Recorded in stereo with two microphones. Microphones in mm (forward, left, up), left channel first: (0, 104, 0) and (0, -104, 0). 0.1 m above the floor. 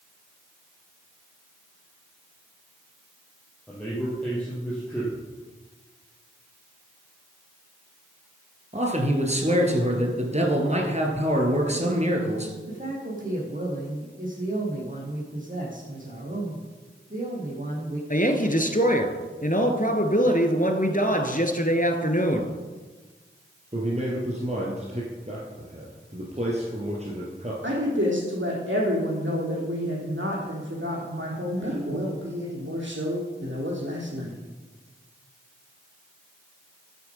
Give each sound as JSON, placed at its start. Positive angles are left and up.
{"t": 3.7, "sound": "a man speaking", "side_deg": 5, "distance_m": 3.5}
{"t": 8.7, "sound": "a man speaking", "side_deg": -35, "distance_m": 2.5}
{"t": 12.7, "sound": "a man speaking", "side_deg": -40, "distance_m": 4.5}
{"t": 18.1, "sound": "a woman speaking", "side_deg": 40, "distance_m": 1.4}
{"t": 23.7, "sound": "a man speaking", "side_deg": -30, "distance_m": 2.5}
{"t": 27.6, "sound": "a woman speaking", "side_deg": -65, "distance_m": 4.0}
{"t": 31.6, "sound": "a man speaking", "side_deg": -65, "distance_m": 4.0}